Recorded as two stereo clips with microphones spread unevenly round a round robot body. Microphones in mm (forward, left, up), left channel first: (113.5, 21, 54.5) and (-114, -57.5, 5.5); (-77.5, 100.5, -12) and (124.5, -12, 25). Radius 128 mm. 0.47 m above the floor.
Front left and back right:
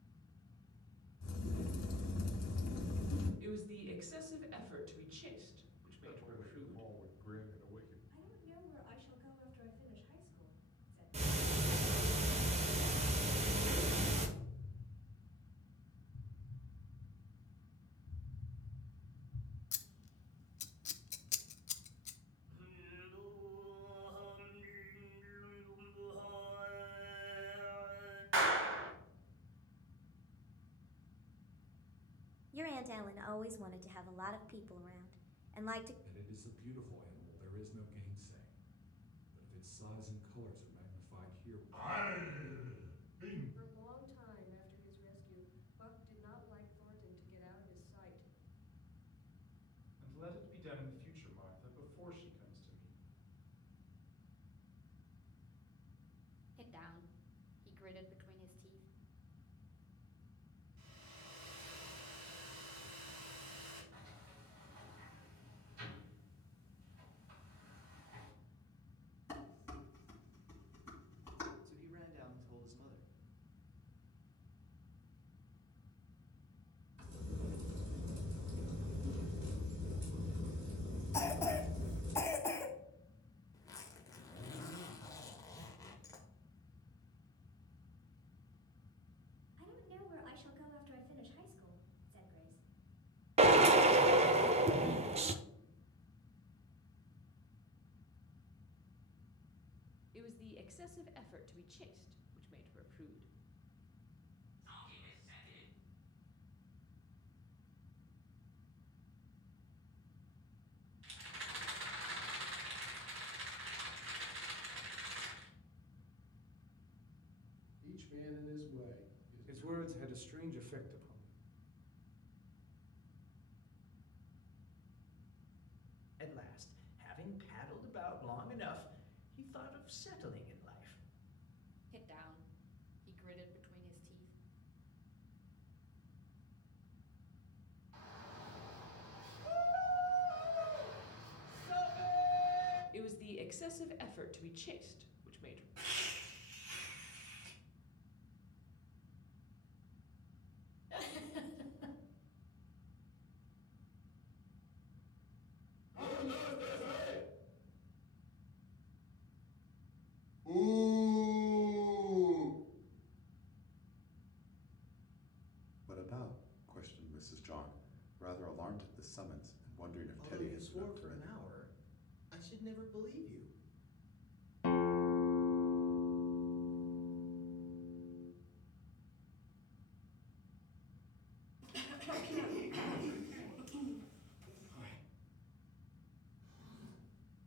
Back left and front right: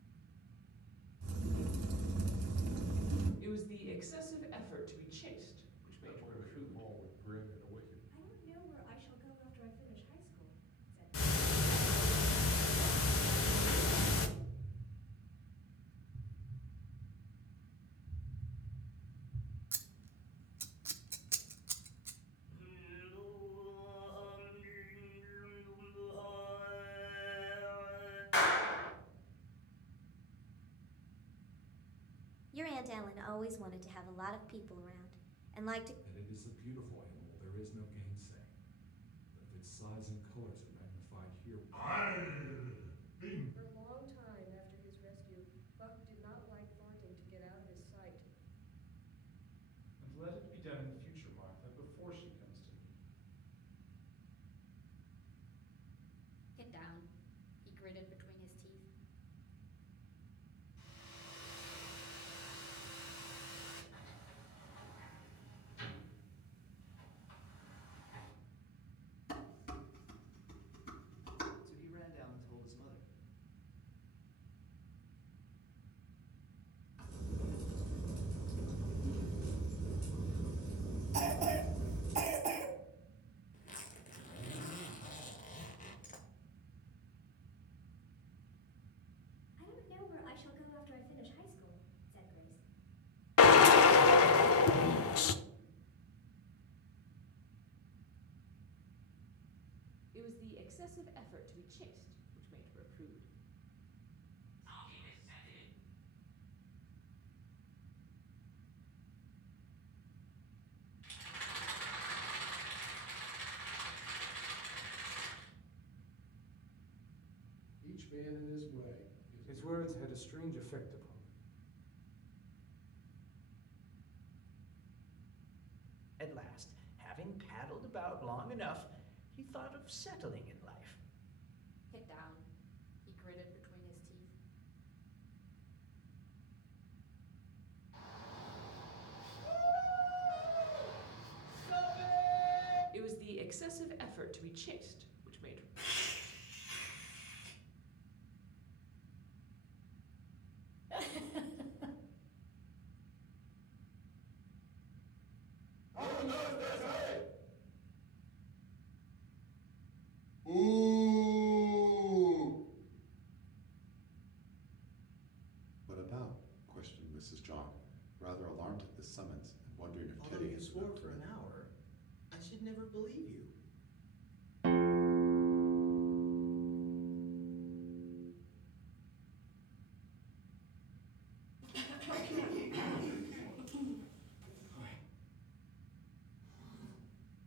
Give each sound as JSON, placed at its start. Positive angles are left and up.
{"t": 1.2, "sound": "a crack", "azimuth_deg": -10, "distance_m": 1.7}
{"t": 3.4, "sound": "a woman speaking", "azimuth_deg": -135, "distance_m": 3.0}
{"t": 6.0, "sound": "a man speaking", "azimuth_deg": 100, "distance_m": 3.5}
{"t": 8.1, "sound": "a woman speaking", "azimuth_deg": -160, "distance_m": 4.0}
{"t": 11.1, "sound": "ticking", "azimuth_deg": 140, "distance_m": 0.9}
{"t": 14.4, "sound": "an explosion", "azimuth_deg": 35, "distance_m": 0.8}
{"t": 19.7, "sound": "scissors", "azimuth_deg": 60, "distance_m": 0.6}
{"t": 22.5, "sound": "singing", "azimuth_deg": -145, "distance_m": 1.8}
{"t": 28.3, "sound": "a clap", "azimuth_deg": -175, "distance_m": 1.4}
{"t": 32.5, "sound": "a woman speaking", "azimuth_deg": -140, "distance_m": 0.7}
{"t": 36.0, "sound": "a man speaking", "azimuth_deg": 180, "distance_m": 1.8}
{"t": 41.7, "sound": "singing", "azimuth_deg": 165, "distance_m": 3.0}
{"t": 43.5, "sound": "a woman speaking", "azimuth_deg": 15, "distance_m": 2.0}
{"t": 50.0, "sound": "a man speaking", "azimuth_deg": -155, "distance_m": 4.0}
{"t": 56.6, "sound": "a woman speaking", "azimuth_deg": 125, "distance_m": 1.1}
{"t": 60.8, "sound": "a hair dryer", "azimuth_deg": 180, "distance_m": 2.5}
{"t": 63.9, "sound": "a sliding door", "azimuth_deg": -170, "distance_m": 3.0}
{"t": 69.3, "sound": "dishes clattering", "azimuth_deg": 100, "distance_m": 3.0}
{"t": 71.7, "sound": "a man speaking", "azimuth_deg": 180, "distance_m": 1.6}
{"t": 77.0, "sound": "a crack", "azimuth_deg": -120, "distance_m": 4.0}
{"t": 81.1, "sound": "a cough", "azimuth_deg": -70, "distance_m": 1.0}
{"t": 83.5, "sound": "a zipper", "azimuth_deg": 100, "distance_m": 1.0}
{"t": 89.6, "sound": "a woman speaking", "azimuth_deg": -175, "distance_m": 1.8}
{"t": 93.4, "sound": "a drill", "azimuth_deg": 140, "distance_m": 0.5}
{"t": 100.1, "sound": "a woman speaking", "azimuth_deg": -110, "distance_m": 0.7}
{"t": 104.6, "sound": "whispering", "azimuth_deg": -120, "distance_m": 3.5}
{"t": 111.0, "sound": "a rattle", "azimuth_deg": -125, "distance_m": 2.5}
{"t": 117.8, "sound": "a man speaking", "azimuth_deg": 180, "distance_m": 2.5}
{"t": 119.5, "sound": "a man speaking", "azimuth_deg": -145, "distance_m": 1.2}
{"t": 126.2, "sound": "a man speaking", "azimuth_deg": 65, "distance_m": 1.6}
{"t": 131.9, "sound": "a woman speaking", "azimuth_deg": -145, "distance_m": 1.2}
{"t": 137.9, "sound": "a shout", "azimuth_deg": -165, "distance_m": 2.5}
{"t": 142.9, "sound": "a woman speaking", "azimuth_deg": -40, "distance_m": 1.1}
{"t": 145.8, "sound": "laughter", "azimuth_deg": -170, "distance_m": 2.5}
{"t": 150.9, "sound": "a giggle", "azimuth_deg": 55, "distance_m": 2.0}
{"t": 155.9, "sound": "a shout", "azimuth_deg": 50, "distance_m": 2.5}
{"t": 160.4, "sound": "a shout", "azimuth_deg": 100, "distance_m": 3.5}
{"t": 165.9, "sound": "a man speaking", "azimuth_deg": -70, "distance_m": 1.3}
{"t": 170.2, "sound": "a man speaking", "azimuth_deg": 130, "distance_m": 2.0}
{"t": 174.6, "sound": "a guitar", "azimuth_deg": 10, "distance_m": 0.6}
{"t": 181.6, "sound": "throat clearing", "azimuth_deg": -100, "distance_m": 2.5}
{"t": 186.4, "sound": "a drawer", "azimuth_deg": -125, "distance_m": 3.5}